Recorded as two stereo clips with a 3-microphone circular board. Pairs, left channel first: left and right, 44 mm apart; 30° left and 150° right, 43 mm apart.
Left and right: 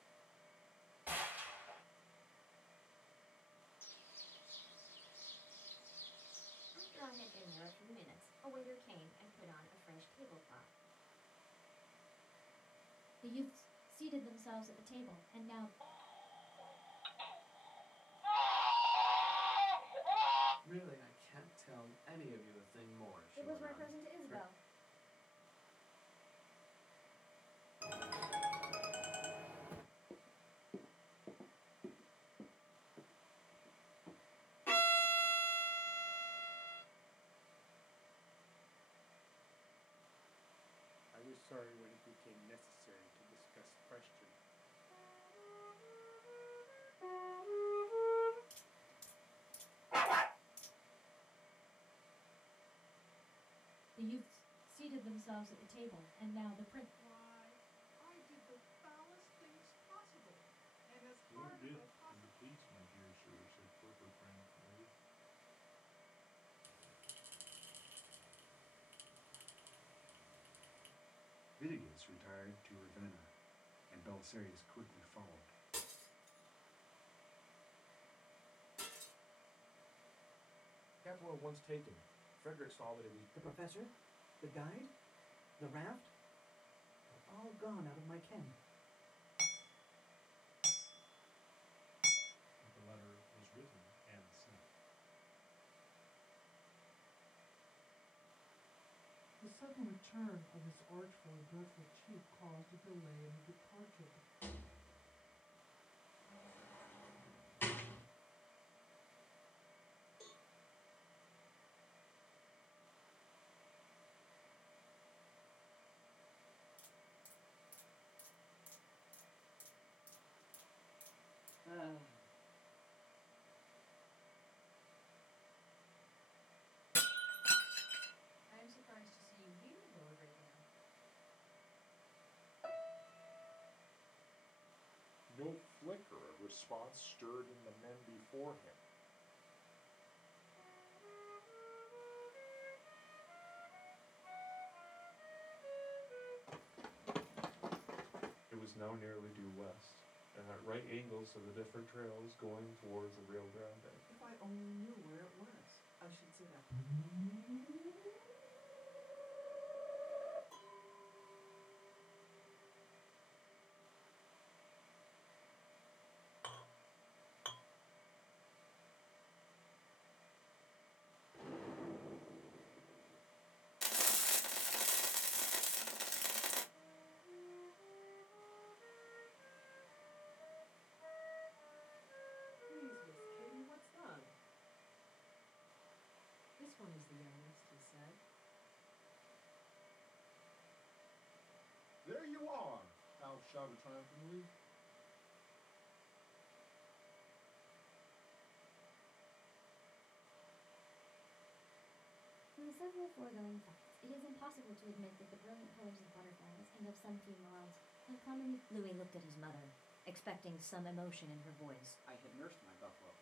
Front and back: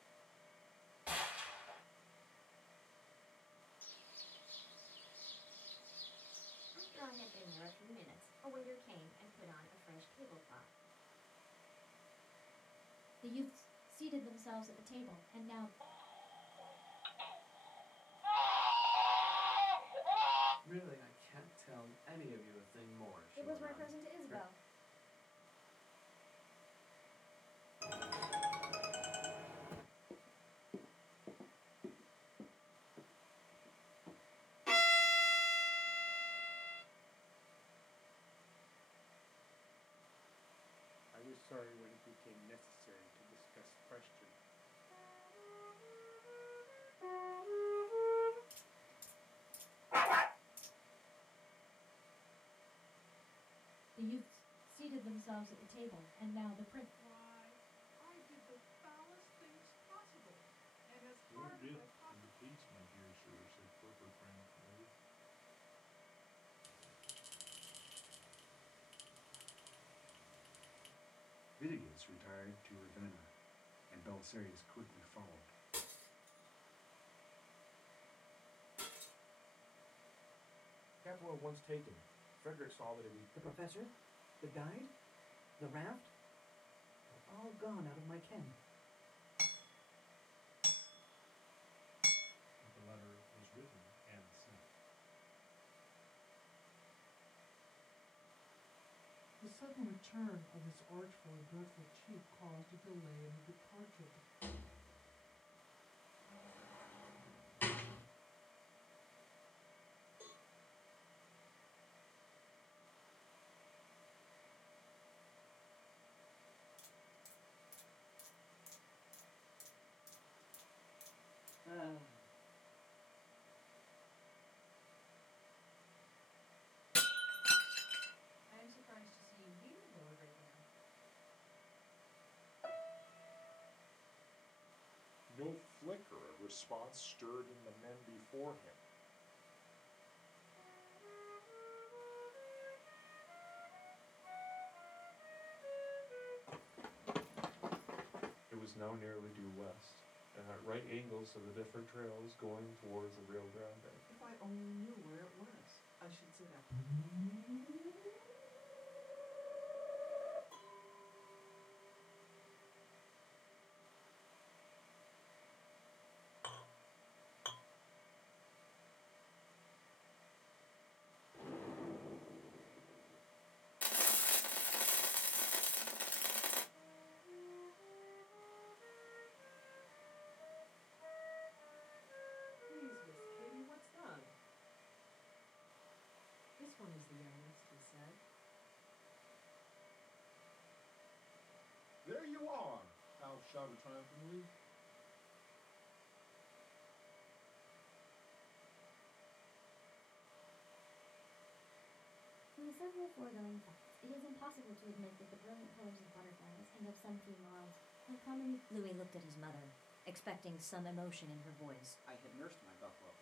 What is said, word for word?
After I had been there a few minutes, a waiter came and put on a fresh tablecloth. The youths seated themselves at the table, and now... Really, I can't tell any of you a thing more. It was my present to Isabel. I was sorry when it became necessary to discuss the question. The youths seated themselves at the table, and now the prince... Why, I did the foulest things possible, and as hard as I possibly... Peace, my dear sir, said Flipper frankly. Vitigus retired to Ravenna, and Belisarius quickly followed. Capital once taken, Frederick saw that it was... The professor? The guide? The raft? They're all gone out of my ken. The letter was written and sent. The sudden return of his artful and dreadful chief caused a delay in the departure. Uh. I'm surprised to see you here, Lord Ravenna. No flicker of response stirred in the men before him. It was now nearly due west, and at right angles to the different trails going towards the Rio Grande. If I only knew where it was, I should sit up. This one is the youngest, he said. There you are, Alf shouted triumphantly. From the several foregoing facts, it is impossible to admit that the brilliant colors of butterflies and of some females have common... Louis looked at his mother, expecting some emotion in her voice. I had nursed my buffalo.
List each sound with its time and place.
1.1 s a gunshot: 115° right, 1.6 m
3.8 s a bird: 70° left, 0.6 m
6.7 s a woman speaking: 165° left, 2 m
13.2 s a woman speaking: 135° left, 0.9 m
15.8 s a baby crying: 160° left, 1.7 m
20.6 s a man speaking: straight behind, 1.2 m
23.4 s a woman speaking: 115° left, 0.8 m
27.8 s a ringtone: 130° right, 0.7 m
30.1 s footsteps: 55° left, 0.6 m; by 34.2 s straight behind, 2 m
34.7 s a violin: 110° left, 1.0 m
41.1 s a man speaking: 10° left, 0.5 m
44.9 s a flute: 125° left, 1.4 m
47.0 s a flute: 165° left, 1.2 m
48.5 s dripping: 155° left, 2 m
49.9 s a dog barking: 170° right, 1.6 m
54.0 s a woman speaking: 175° right, 2 m
57.0 s a woman speaking: 175° left, 2.5 m
61.3 s a man speaking: 125° left, 1.2 m
66.6 s a bell: 65° right, 0.6 m
71.6 s a man speaking: straight ahead, 0.9 m
75.7 s breaking glass: 170° left, 1.9 m
81.0 s a man speaking: straight behind, 2.5 m
83.3 s a man speaking: 155° left, 1.9 m
89.4 s hammering: 155° right, 1.3 m
92.6 s a man speaking: 170° left, 2 m
99.4 s a woman speaking: 130° left, 2.5 m
104.4 s a rattle: 65° left, 0.8 m
110.2 s a cowbell: 170° left, 2 m
116.8 s dripping: 130° left, 1.5 m
121.7 s laughter: 10° left, 1.0 m
127.0 s breaking glass: 95° left, 1.2 m
128.5 s a woman speaking: 175° left, 2.5 m
132.6 s a piano: 20° right, 1.0 m
135.3 s a man speaking: 105° left, 0.7 m
140.6 s a flute: 175° left, 2 m
146.5 s running footsteps: 10° left, 1.2 m; by 148.3 s 175° left, 1.7 m
148.5 s a man speaking: 145° left, 2.0 m
154.1 s a woman speaking: 85° right, 1.1 m
156.7 s a whoosh: 135° right, 1.6 m
160.5 s a clink: straight behind, 2 m
166.4 s a clink: 45° left, 0.8 m
171.3 s an explosion: 25° left, 1.2 m
173.8 s frying: 10° left, 0.7 m
176.7 s a flute: 50° left, 1.0 m
182.7 s a woman speaking: 120° left, 1.4 m
186.6 s a woman speaking: 60° left, 0.9 m
192.1 s a man speaking: 150° left, 1.3 m
202.6 s a woman speaking: 30° left, 1.4 m
208.7 s a woman speaking: 130° left, 0.6 m
212.1 s a man speaking: 110° left, 0.9 m